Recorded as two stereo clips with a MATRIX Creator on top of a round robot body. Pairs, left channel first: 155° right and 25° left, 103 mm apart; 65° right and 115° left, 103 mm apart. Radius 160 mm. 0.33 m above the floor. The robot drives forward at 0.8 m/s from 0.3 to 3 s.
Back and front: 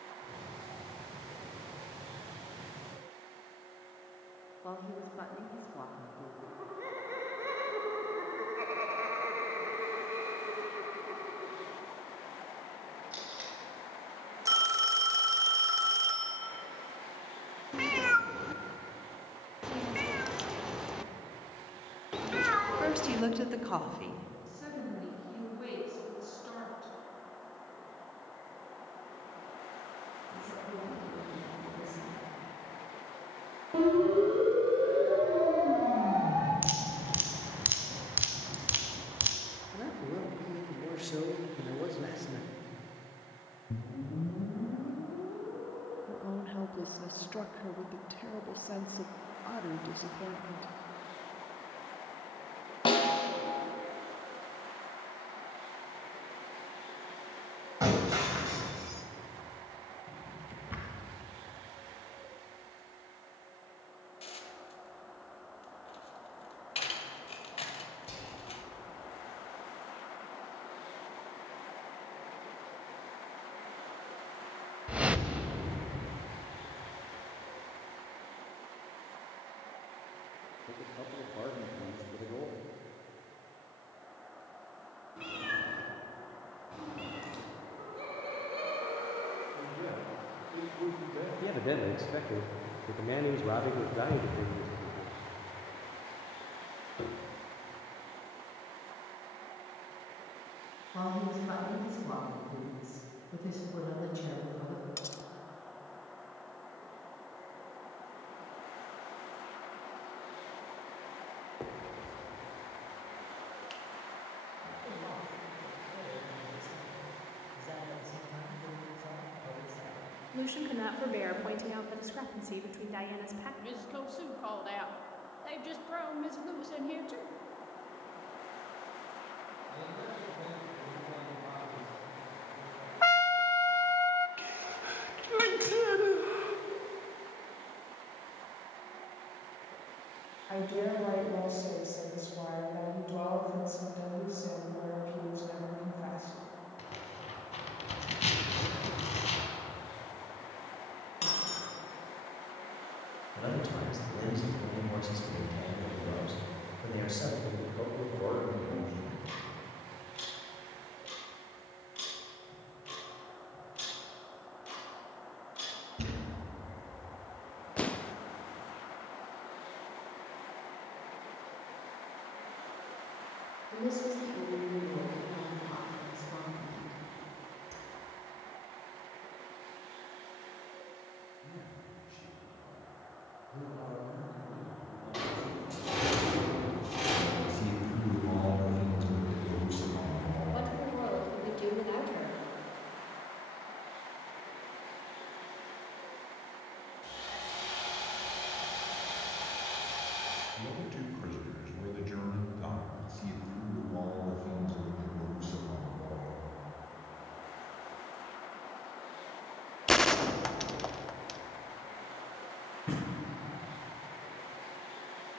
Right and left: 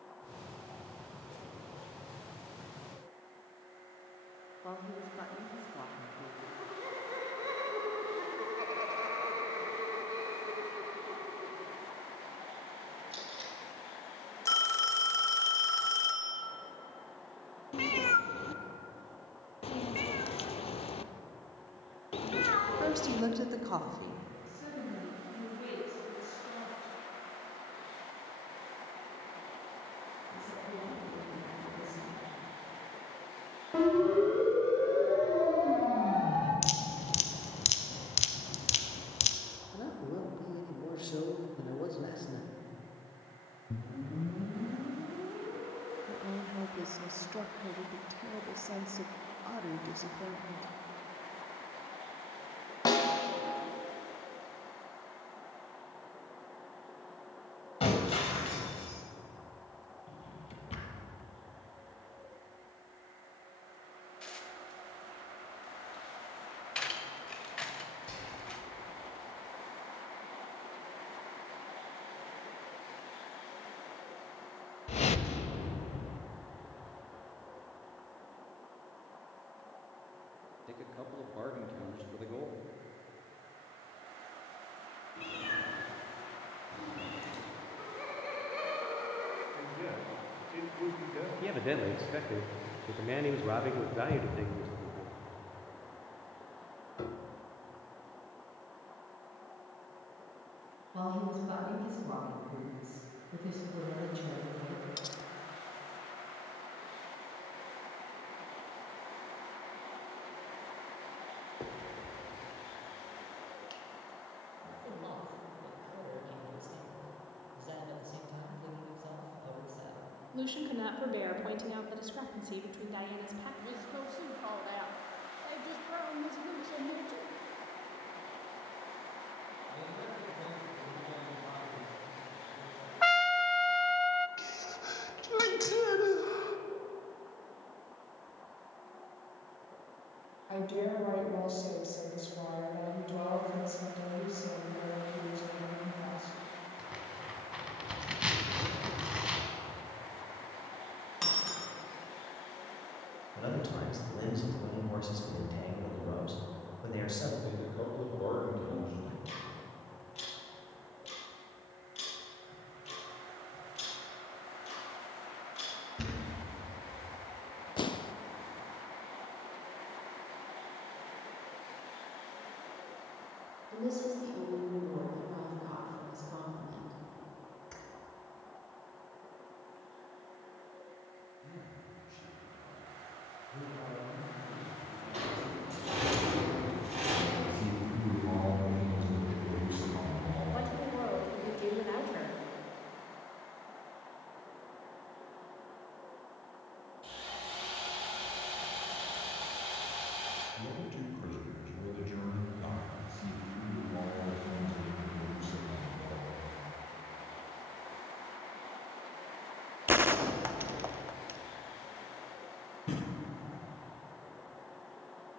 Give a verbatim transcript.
while he was buttoning his walking boots. First he looked at the coffee. Suddenly he wakes with a start. Is it really looking at me this way? And after all, I'm looking more so than I was last night. Her own helplessness struck her with a terrible sense of utter disappointment. Take a couple of bargain counters for the goal. Yeah, it would be better. He evidently expected that the man he was robbing was valuable things in his house. While he was buttoning his walking boots, with his foot on the cherry coke, Mister Moth looked like Critter came here suddenly. Was that an icing time getting himself hurried south? Lucian could not forbear pointing out the discrepancy between Diana's pack. Miss Tosu called out. They've just thrown Miss Lucin here too. I am not the adventurer who began the robberies of Mister Richard. I dare right well say, said the squire, that you dwell upon some deadly sin whereof he is never confessed. At other times, the limbs of lame horses get entangled in the ropes. When they are settled, you would cope with horror and commotion. And this was the evening reward that Puffin got for his compliment. Yeah, cheap dog. You are unusually intelligent. See through all the fiends of the pit were loose upon them all. What in the world could we do without her? The other two prisoners were the German God. See through all the fiends of the pit were loose upon them all.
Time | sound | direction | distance
4.6 | a woman speaking | 115° right | 1.3 m
6.4 | laughter | 75° left | 1.1 m
13.1 | tape being pulled | 100° left | 3 m
14.4 | a phone ringing | 20° right | 1.1 m
17.7 | a cat meowing | 60° right | 0.6 m
22.8 | a woman speaking | 100° left | 1.2 m
24.5 | a woman speaking | 70° right | 6 m
30.3 | a woman speaking | 85° right | 4.5 m
33.7 | a siren | 20° left | 3 m
36.6 | dripping | 50° right | 0.6 m
39.7 | a man speaking | 65° right | 1.4 m
43.7 | a whoosh | 130° right | 0.9 m
46.1 | a woman speaking | 145° left | 0.9 m
52.9 | a snare drum | 120° right | 2 m
57.8 | breaking glass | 40° right | 4 m
60.1 | a drawer | 50° right | 1.5 m
64.2 | dishes clattering | 150° right | 1.4 m
68.1 | whispering | 145° right | 4 m
74.9 | a whoosh | 55° right | 0.6 m
80.7 | a man speaking | 175° right | 1.3 m
85.2 | a cat meowing | 60° right | 2.5 m
87.6 | laughter | 30° left | 3 m
89.5 | a man speaking | 40° left | 2 m
91.4 | a man speaking | 175° right | 1.0 m
94.1 | a cupboard door | 75° right | 1.2 m
97.0 | a piano | 125° right | 0.6 m
100.9 | a woman speaking | 140° left | 4.5 m
105.0 | cutlery clinking | 100° right | 0.7 m
111.6 | a finger snap | 70° right | 1.5 m
114.6 | a man speaking | 90° left | 2.5 m
120.3 | a woman speaking | 85° left | 1.5 m
123.6 | a woman speaking | 115° left | 1.1 m
129.7 | a man speaking | 30° right | 3 m
133.0 | a trumpet | 155° right | 0.6 m
134.4 | a sneeze | 40° right | 1.1 m
140.5 | a woman speaking | 90° right | 3.5 m
146.8 | tearing paper | 165° right | 1.5 m
151.2 | breaking glass | 155° right | 2.5 m
153.3 | a man speaking | 110° right | 3 m
157.4 | a man speaking | 95° right | 2 m
159.0 | ticking | 80° right | 6 m
166.0 | a thud | 25° left | 2 m
167.8 | an explosion | 80° right | 0.6 m
173.7 | a woman speaking | 160° left | 2.5 m
177.7 | keys jangling | 15° left | 3 m
181.4 | a man speaking | 120° right | 6 m
185.1 | a sliding door | 115° left | 4 m
187.3 | a man speaking | 175° right | 3 m
190.5 | a woman speaking | 135° right | 2.5 m
197.0 | sawing | 150° left | 5 m
200.6 | a man speaking | 70° right | 3 m
202.9 | a man speaking | 70° right | 5 m
209.9 | a gunshot | 125° left | 0.9 m
212.9 | a thud | 85° right | 6 m